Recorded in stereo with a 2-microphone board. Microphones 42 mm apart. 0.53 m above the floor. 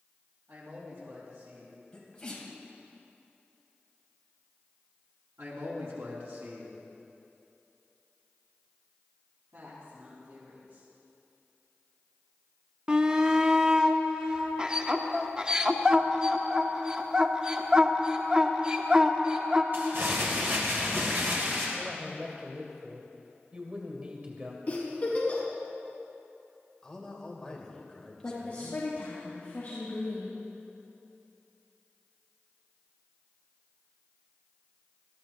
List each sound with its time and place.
0.5 s a man speaking: 75° right (ahead or behind), 4.5 m
1.9 s a sneeze: 20° left (ahead or behind), 4 m
5.4 s a man speaking: 80° right, 4 m
9.5 s a woman speaking: 75° right (ahead or behind), 4.5 m
12.9 s a shout: 20° right (ahead or behind), 0.8 m
19.7 s crumpling: 60° right (ahead or behind), 2.5 m
21.8 s a man speaking: 45° right (ahead or behind), 2 m
24.7 s a giggle: 35° left (ahead or behind), 3.5 m
26.8 s a man speaking: 10° left (ahead or behind), 2.5 m
28.2 s a woman speaking: 40° left (ahead or behind), 2.5 m